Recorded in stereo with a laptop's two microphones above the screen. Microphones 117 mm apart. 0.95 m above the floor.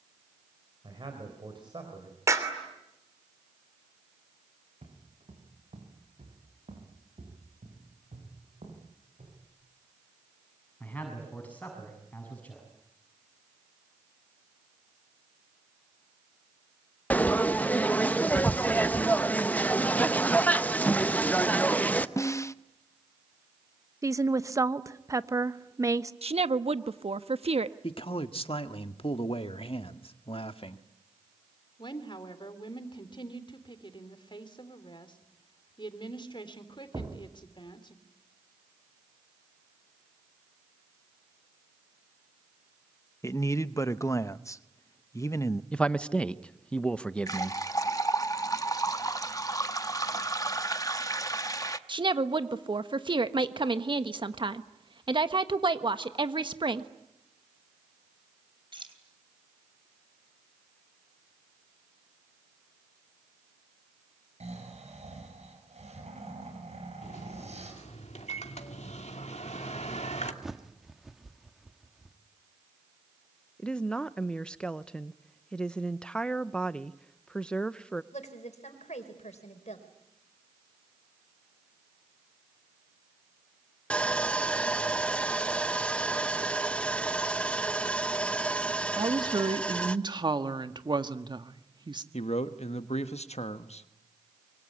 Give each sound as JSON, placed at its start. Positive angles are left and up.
{"t": 0.8, "sound": "a man speaking", "side_deg": -45, "distance_m": 3.5}
{"t": 2.3, "sound": "a clap", "side_deg": -25, "distance_m": 3.0}
{"t": 4.8, "sound": "footsteps", "side_deg": -65, "distance_m": 5.5}
{"t": 10.8, "sound": "a man speaking", "side_deg": 15, "distance_m": 7.5}
{"t": 17.1, "sound": "frying", "side_deg": 15, "distance_m": 0.5}
{"t": 22.2, "sound": "a snare drum", "side_deg": 25, "distance_m": 0.6}
{"t": 24.0, "sound": "a woman speaking", "side_deg": -25, "distance_m": 1.0}
{"t": 26.2, "sound": "a woman speaking", "side_deg": -60, "distance_m": 1.0}
{"t": 27.8, "sound": "a man speaking", "side_deg": 55, "distance_m": 1.6}
{"t": 31.8, "sound": "a woman speaking", "side_deg": 45, "distance_m": 3.5}
{"t": 36.9, "sound": "a thud", "side_deg": -30, "distance_m": 4.0}
{"t": 43.2, "sound": "a man speaking", "side_deg": 25, "distance_m": 0.7}
{"t": 45.7, "sound": "a man speaking", "side_deg": 10, "distance_m": 0.9}
{"t": 47.3, "sound": "a running tap", "side_deg": 30, "distance_m": 0.8}
{"t": 51.9, "sound": "a woman speaking", "side_deg": -45, "distance_m": 1.4}
{"t": 58.7, "sound": "keys jangling", "side_deg": -45, "distance_m": 3.5}
{"t": 64.4, "sound": "snoring", "side_deg": -75, "distance_m": 6.0}
{"t": 67.0, "sound": "a microwave", "side_deg": 75, "distance_m": 2.5}
{"t": 70.4, "sound": "a bird", "side_deg": -5, "distance_m": 1.8}
{"t": 73.6, "sound": "a woman speaking", "side_deg": 10, "distance_m": 0.7}
{"t": 78.1, "sound": "a woman speaking", "side_deg": 80, "distance_m": 4.0}
{"t": 83.9, "sound": "sawing", "side_deg": 10, "distance_m": 0.9}
{"t": 89.0, "sound": "a woman speaking", "side_deg": -40, "distance_m": 1.6}
{"t": 92.1, "sound": "a man speaking", "side_deg": 70, "distance_m": 1.2}